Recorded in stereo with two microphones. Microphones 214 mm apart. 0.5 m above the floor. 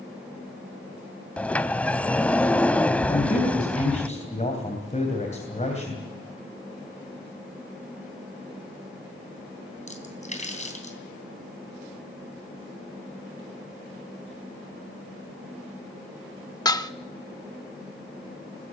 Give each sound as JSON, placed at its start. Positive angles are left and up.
{"t": 1.4, "sound": "a sliding door", "side_deg": 5, "distance_m": 0.5}
{"t": 3.1, "sound": "a man speaking", "side_deg": 30, "distance_m": 2.5}
{"t": 9.9, "sound": "a splash", "side_deg": 35, "distance_m": 3.5}
{"t": 16.6, "sound": "dishes clattering", "side_deg": 15, "distance_m": 0.6}